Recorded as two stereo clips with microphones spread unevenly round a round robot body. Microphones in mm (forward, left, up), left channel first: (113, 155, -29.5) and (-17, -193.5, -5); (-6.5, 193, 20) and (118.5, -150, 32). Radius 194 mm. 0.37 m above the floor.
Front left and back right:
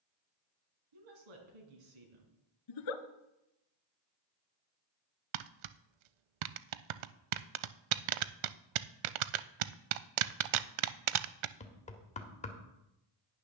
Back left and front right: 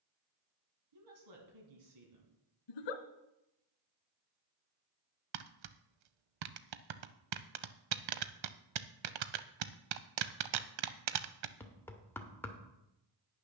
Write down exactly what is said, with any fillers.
You must let Piggy see them.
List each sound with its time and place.
0.9 s a woman speaking: 105° right, 3 m; by 2.3 s 115° right, 3 m
2.7 s a giggle: 95° left, 1.0 m
5.3 s tapping: 105° right, 0.5 m
11.6 s knocking: 35° left, 1.2 m